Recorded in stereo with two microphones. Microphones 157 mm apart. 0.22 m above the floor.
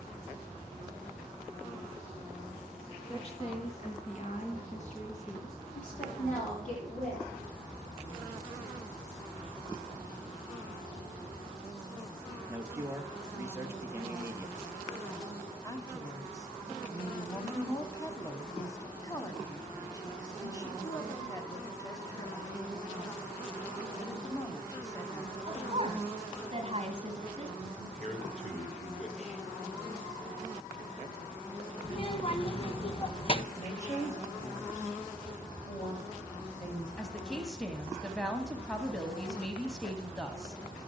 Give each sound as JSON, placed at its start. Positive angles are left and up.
{"t": 3.1, "sound": "a woman speaking", "side_deg": 40, "distance_m": 1.9}
{"t": 5.8, "sound": "a woman speaking", "side_deg": 55, "distance_m": 7.0}
{"t": 12.5, "sound": "a man speaking", "side_deg": -15, "distance_m": 1.0}
{"t": 15.6, "sound": "a woman speaking", "side_deg": 20, "distance_m": 1.4}
{"t": 18.9, "sound": "a woman speaking", "side_deg": 25, "distance_m": 1.3}
{"t": 25.5, "sound": "a woman speaking", "side_deg": -40, "distance_m": 1.9}
{"t": 27.6, "sound": "a man speaking", "side_deg": 45, "distance_m": 2.5}
{"t": 31.8, "sound": "a child speaking", "side_deg": 35, "distance_m": 0.9}
{"t": 33.5, "sound": "a woman speaking", "side_deg": 50, "distance_m": 4.5}
{"t": 37.0, "sound": "a woman speaking", "side_deg": 5, "distance_m": 1.4}